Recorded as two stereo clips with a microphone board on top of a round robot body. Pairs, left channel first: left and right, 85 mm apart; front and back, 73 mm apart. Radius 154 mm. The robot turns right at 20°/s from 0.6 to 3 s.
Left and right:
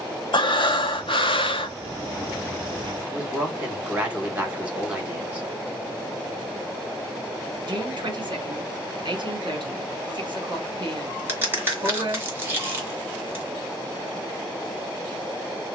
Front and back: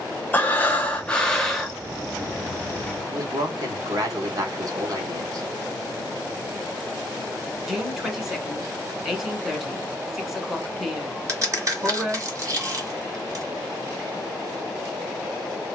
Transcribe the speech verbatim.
We broke him gradually back to his old ideas. June twenty-second, eighteen thirty, six o'clock p m Forward.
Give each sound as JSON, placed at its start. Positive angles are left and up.
{"t": 0.3, "sound": "breathing", "azimuth_deg": 65, "distance_m": 0.8}
{"t": 3.1, "sound": "a man speaking", "azimuth_deg": -160, "distance_m": 1.6}
{"t": 7.7, "sound": "a woman speaking", "azimuth_deg": -95, "distance_m": 1.8}
{"t": 11.3, "sound": "a crack", "azimuth_deg": -145, "distance_m": 2.0}